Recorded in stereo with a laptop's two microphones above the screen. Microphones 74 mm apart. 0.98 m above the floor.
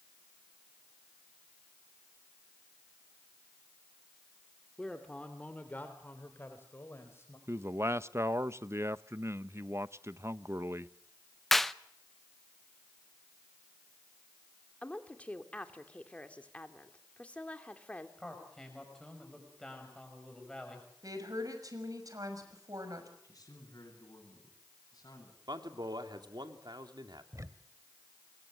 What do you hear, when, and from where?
4.8 s a man speaking: 10° left (ahead or behind), 2.5 m; by 7.4 s 40° left (ahead or behind), 4 m
7.5 s a man speaking: 40° right (ahead or behind), 0.8 m
11.5 s a clap: 5° left (ahead or behind), 0.7 m
14.8 s a woman speaking: 20° left (ahead or behind), 2.5 m
18.2 s a man speaking: 5° left (ahead or behind), 5.5 m
21.0 s a woman speaking: 55° right (ahead or behind), 6 m
23.2 s a man speaking: 55° left (ahead or behind), 10 m
25.5 s a man speaking: 80° right, 2.5 m
27.3 s ticking: 45° right (ahead or behind), 1.0 m